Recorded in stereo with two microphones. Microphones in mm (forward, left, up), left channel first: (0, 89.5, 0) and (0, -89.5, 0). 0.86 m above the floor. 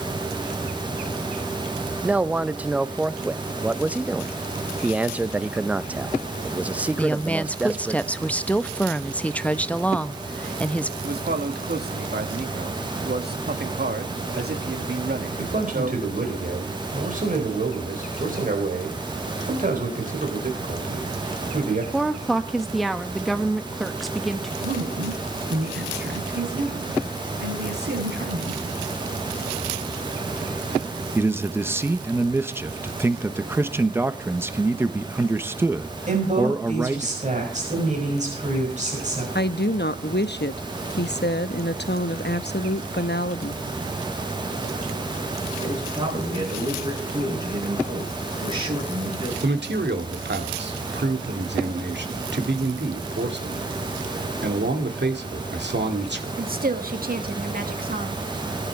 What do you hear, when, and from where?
2.0 s a man speaking: 10° right (ahead or behind), 0.5 m
7.0 s a woman speaking: 5° left (ahead or behind), 0.6 m
11.0 s a man speaking: 65° right (ahead or behind), 1.3 m
15.4 s a man speaking: 50° right (ahead or behind), 3.5 m
21.9 s a woman speaking: centre (ahead or behind), 0.7 m
24.6 s a woman speaking: 70° right (ahead or behind), 7.5 m
31.1 s a man speaking: 15° right (ahead or behind), 0.9 m
36.1 s a woman speaking: 40° right (ahead or behind), 5.5 m
39.4 s a woman speaking: 70° left (ahead or behind), 0.8 m
45.6 s a man speaking: 25° right (ahead or behind), 10 m
49.4 s a man speaking: 80° right, 2 m
56.4 s a woman speaking: 55° right (ahead or behind), 1.8 m